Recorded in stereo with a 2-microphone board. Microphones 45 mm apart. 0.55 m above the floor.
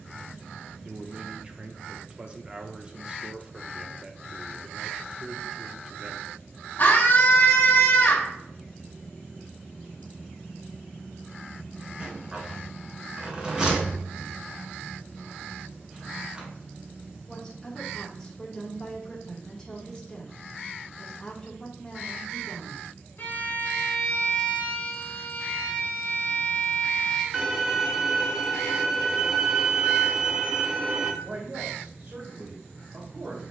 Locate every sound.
0.8 s a man speaking: 25° right (ahead or behind), 0.7 m
6.8 s a scream: 45° left (ahead or behind), 1.2 m
12.0 s a rattle: 20° right (ahead or behind), 1.3 m
17.3 s a woman speaking: 10° left (ahead or behind), 1.6 m
23.2 s a violin: 45° left (ahead or behind), 0.9 m
27.3 s a violin: 15° right (ahead or behind), 0.8 m
31.2 s a man speaking: 60° right (ahead or behind), 2 m